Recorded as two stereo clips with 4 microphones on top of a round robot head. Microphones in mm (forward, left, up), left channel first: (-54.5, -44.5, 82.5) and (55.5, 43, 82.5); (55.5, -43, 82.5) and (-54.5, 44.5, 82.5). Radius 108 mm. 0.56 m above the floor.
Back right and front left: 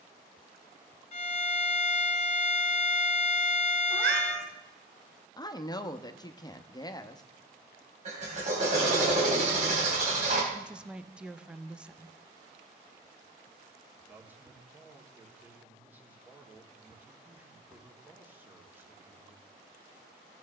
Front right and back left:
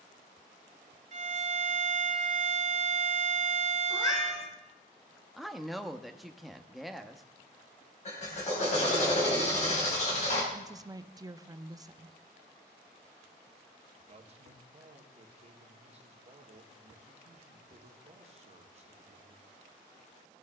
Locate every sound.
1.1 s a violin: straight behind, 0.9 m
3.9 s a cat meowing: 30° left, 2 m
5.4 s a woman speaking: 130° right, 0.8 m
8.1 s a drill: straight ahead, 3 m
10.5 s a woman speaking: 115° left, 0.6 m
14.1 s a man speaking: 115° left, 1.5 m